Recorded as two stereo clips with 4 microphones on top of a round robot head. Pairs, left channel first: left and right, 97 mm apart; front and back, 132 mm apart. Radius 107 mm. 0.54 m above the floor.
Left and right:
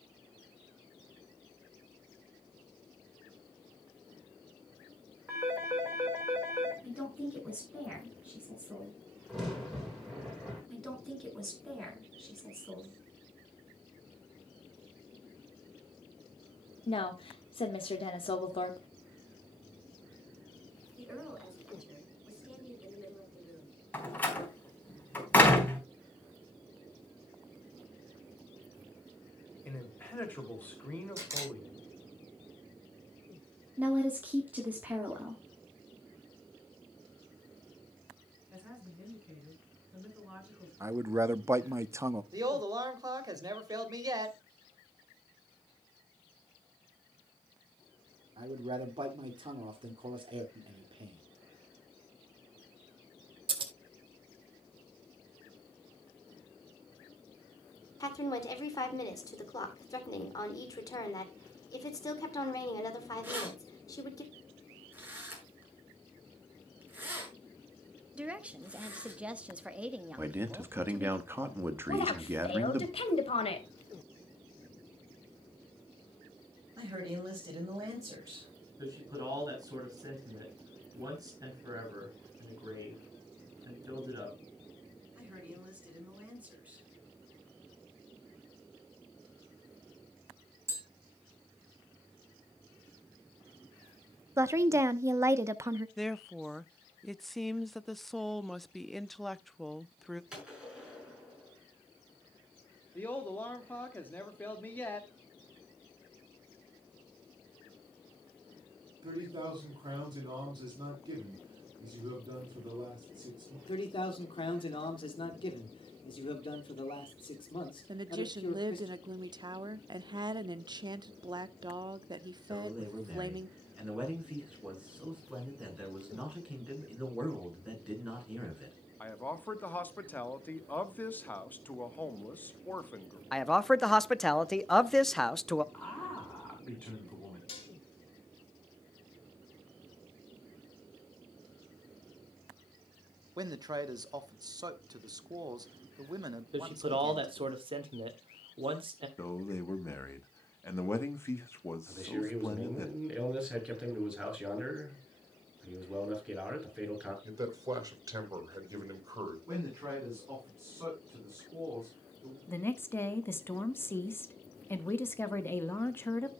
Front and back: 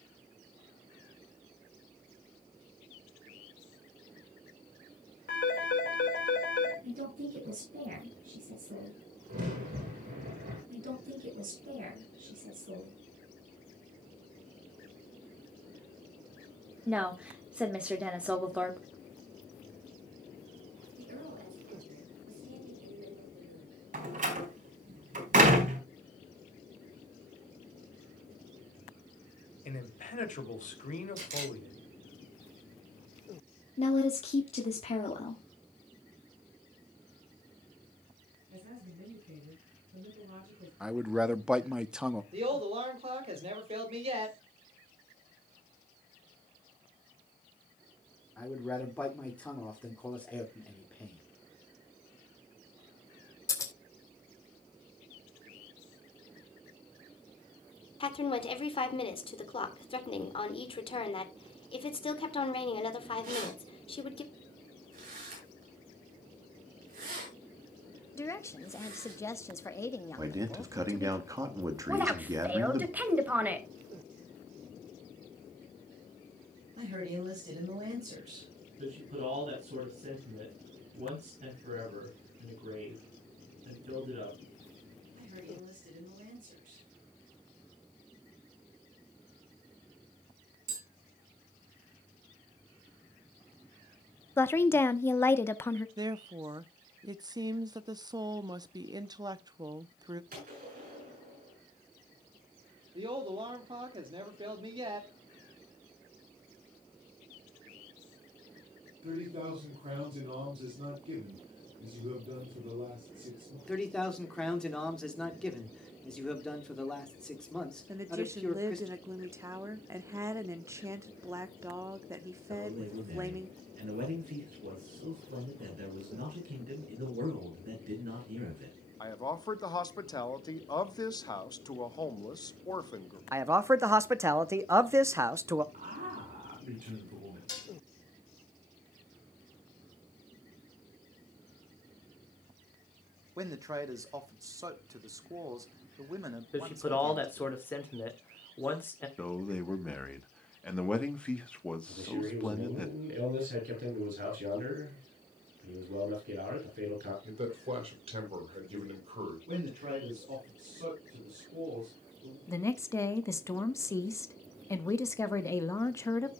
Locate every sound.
5.3 s a phone ringing: 15° right, 5 m
6.8 s a woman speaking: 170° right, 9 m
9.3 s a crack: straight behind, 7 m
10.7 s a woman speaking: straight behind, 9 m
16.9 s a woman speaking: 95° left, 1.4 m
21.0 s a woman speaking: 170° right, 6 m
23.9 s a door slam: 160° left, 4 m
29.6 s a man speaking: 15° left, 2.5 m
31.2 s a camera shutter: 150° right, 8 m
33.8 s a woman speaking: 20° right, 1.6 m
38.5 s a woman speaking: 170° right, 8 m
40.8 s a man speaking: 105° right, 0.7 m
42.3 s a woman speaking: 140° right, 2.5 m
48.4 s a man speaking: 80° right, 1.9 m
53.5 s scissors: 65° right, 1.9 m
58.0 s a woman speaking: 40° left, 2.5 m
63.2 s keys jangling: 160° right, 5.5 m
68.2 s a woman speaking: 30° right, 1.0 m
70.2 s a man speaking: 135° right, 1.2 m
71.9 s a woman speaking: 100° left, 2.5 m
76.8 s a man speaking: 145° right, 4.5 m
78.8 s a man speaking: 145° right, 7.5 m
85.2 s a man speaking: 165° right, 7 m
90.7 s tapping: 155° right, 6 m
94.4 s a woman speaking: 60° right, 0.8 m
96.0 s a woman speaking: 175° left, 0.7 m
100.3 s a gunshot: 170° right, 7 m
103.0 s a woman speaking: 150° left, 1.6 m
109.0 s a man speaking: 145° right, 5.5 m
113.7 s a man speaking: 80° left, 1.9 m
117.9 s a woman speaking: 120° right, 1.0 m
122.5 s a man speaking: 170° right, 8.5 m
129.0 s a man speaking: 30° left, 1.1 m
133.3 s a man speaking: 170° left, 0.6 m
135.7 s a man speaking: 165° left, 5.5 m
137.5 s dishes clattering: 60° left, 3 m
143.4 s a man speaking: 125° right, 1.1 m
146.5 s a man speaking: 75° right, 1.9 m
149.2 s a man speaking: 70° left, 1.0 m
151.9 s a man speaking: 170° right, 8 m
157.2 s a man speaking: 140° right, 3 m
159.5 s a man speaking: 155° right, 7.5 m
162.5 s a woman speaking: 45° left, 1.1 m